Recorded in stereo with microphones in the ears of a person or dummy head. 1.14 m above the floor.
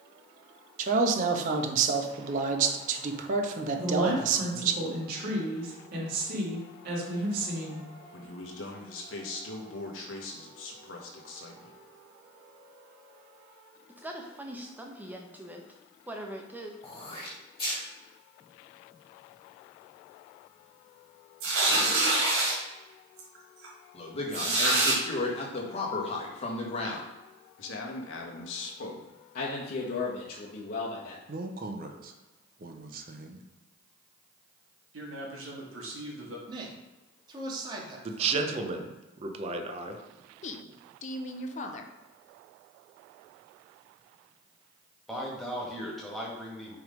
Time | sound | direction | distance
0.8 | a man speaking | 45° right (ahead or behind) | 1.1 m
3.8 | a woman speaking | 55° right (ahead or behind) | 2.5 m
8.1 | a man speaking | 70° left (ahead or behind) | 1.6 m
13.9 | a woman speaking | 10° right (ahead or behind) | 0.9 m
16.8 | throat clearing | 30° left (ahead or behind) | 3 m
21.4 | tearing paper | 65° right (ahead or behind) | 1.9 m
23.9 | a man speaking | 35° left (ahead or behind) | 1.6 m
27.6 | a man speaking | 75° left (ahead or behind) | 1.4 m
29.4 | a man speaking | 55° left (ahead or behind) | 1.2 m
31.3 | a man speaking | 50° right (ahead or behind) | 0.9 m
34.9 | a man speaking | 75° right (ahead or behind) | 1.6 m
36.5 | a man speaking | 25° right (ahead or behind) | 1.8 m
38.0 | a man speaking | 35° right (ahead or behind) | 0.7 m
40.4 | a woman speaking | 40° left (ahead or behind) | 0.8 m
45.1 | a man speaking | centre (ahead or behind) | 1.8 m